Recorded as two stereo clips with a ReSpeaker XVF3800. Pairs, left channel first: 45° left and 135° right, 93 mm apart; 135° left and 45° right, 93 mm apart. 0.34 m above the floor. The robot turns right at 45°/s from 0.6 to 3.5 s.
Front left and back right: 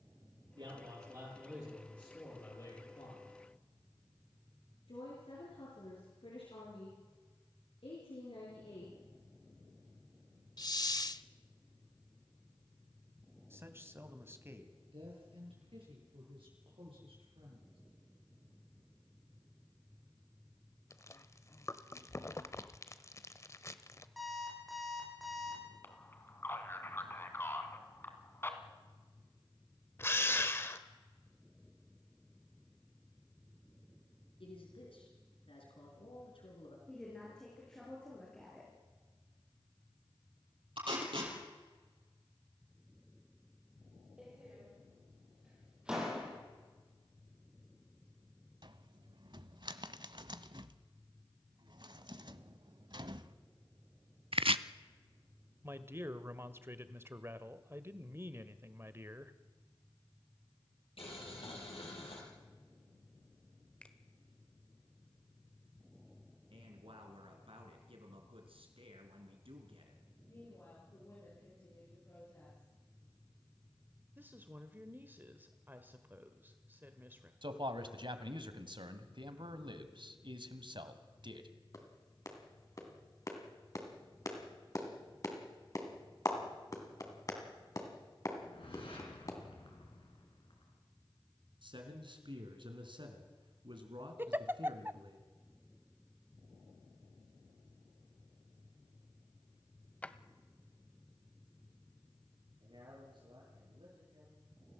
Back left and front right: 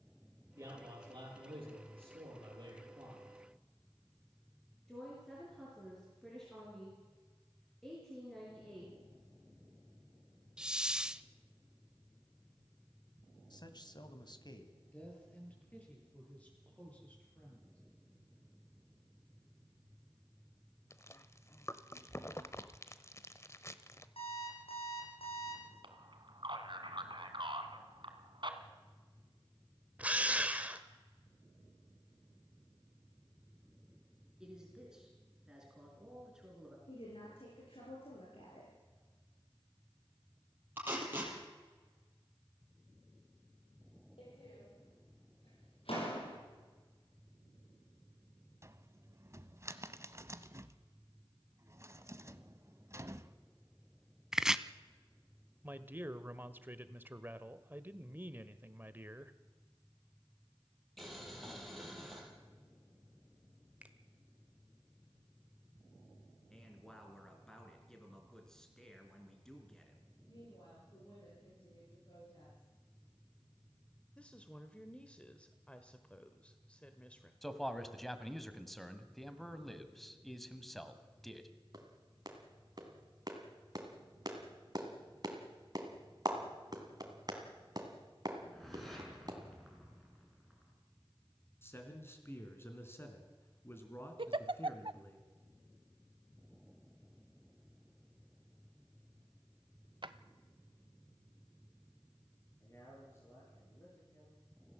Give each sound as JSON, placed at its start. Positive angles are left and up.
{"t": 0.6, "sound": "a man speaking", "azimuth_deg": -95, "distance_m": 9.5}
{"t": 4.9, "sound": "a woman speaking", "azimuth_deg": 50, "distance_m": 6.0}
{"t": 10.6, "sound": "a hiss", "azimuth_deg": 35, "distance_m": 0.6}
{"t": 13.5, "sound": "a man speaking", "azimuth_deg": 165, "distance_m": 1.9}
{"t": 14.9, "sound": "a woman speaking", "azimuth_deg": -150, "distance_m": 7.0}
{"t": 20.9, "sound": "chewing", "azimuth_deg": 90, "distance_m": 0.9}
{"t": 24.2, "sound": "an alarm clock", "azimuth_deg": 135, "distance_m": 7.5}
{"t": 25.8, "sound": "a man speaking", "azimuth_deg": -20, "distance_m": 2.5}
{"t": 30.0, "sound": "a drill", "azimuth_deg": 15, "distance_m": 1.1}
{"t": 34.4, "sound": "a man speaking", "azimuth_deg": 40, "distance_m": 5.0}
{"t": 36.9, "sound": "a woman speaking", "azimuth_deg": 125, "distance_m": 6.0}
{"t": 40.8, "sound": "tape being pulled", "azimuth_deg": -110, "distance_m": 5.0}
{"t": 44.2, "sound": "a door slam", "azimuth_deg": 145, "distance_m": 7.0}
{"t": 48.6, "sound": "a cupboard door", "azimuth_deg": -100, "distance_m": 0.8}
{"t": 54.3, "sound": "chopping", "azimuth_deg": -130, "distance_m": 0.6}
{"t": 55.6, "sound": "a man speaking", "azimuth_deg": -95, "distance_m": 1.1}
{"t": 61.0, "sound": "boiling", "azimuth_deg": 45, "distance_m": 5.5}
{"t": 63.8, "sound": "a finger snap", "azimuth_deg": -5, "distance_m": 1.3}
{"t": 66.5, "sound": "a man speaking", "azimuth_deg": -140, "distance_m": 4.0}
{"t": 70.3, "sound": "a woman speaking", "azimuth_deg": 100, "distance_m": 7.5}
{"t": 74.2, "sound": "a woman speaking", "azimuth_deg": -165, "distance_m": 1.3}
{"t": 77.4, "sound": "a man speaking", "azimuth_deg": -135, "distance_m": 1.8}
{"t": 81.7, "sound": "a clap", "azimuth_deg": -5, "distance_m": 2.5}
{"t": 88.4, "sound": "a whoosh", "azimuth_deg": 50, "distance_m": 5.0}
{"t": 91.6, "sound": "a man speaking", "azimuth_deg": -160, "distance_m": 3.0}
{"t": 94.2, "sound": "a giggle", "azimuth_deg": -70, "distance_m": 0.7}
{"t": 100.0, "sound": "a drawer", "azimuth_deg": -30, "distance_m": 0.8}
{"t": 102.6, "sound": "a man speaking", "azimuth_deg": -165, "distance_m": 7.5}